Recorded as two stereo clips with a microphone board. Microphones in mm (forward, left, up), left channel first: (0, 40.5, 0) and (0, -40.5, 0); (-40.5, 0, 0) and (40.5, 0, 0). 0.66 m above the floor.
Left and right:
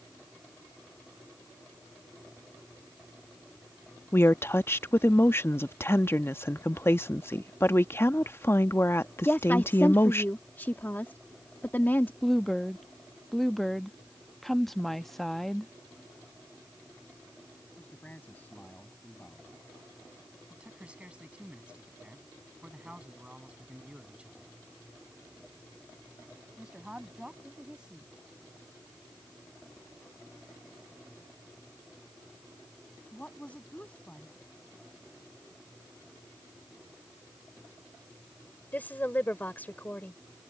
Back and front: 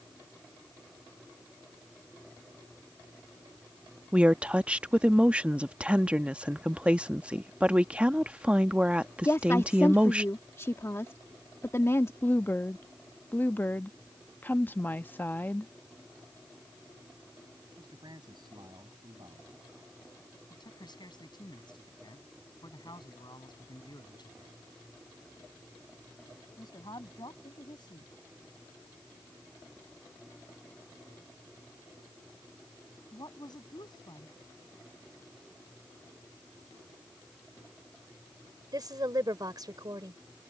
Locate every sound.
4.1 s a woman speaking: 65° left
9.2 s a woman speaking: 145° left
12.2 s a woman speaking: 170° left
17.8 s a man speaking: 20° left
20.5 s a man speaking: 165° right
26.6 s a woman speaking: 170° right
33.1 s a woman speaking: 160° left
38.7 s a woman speaking: 25° left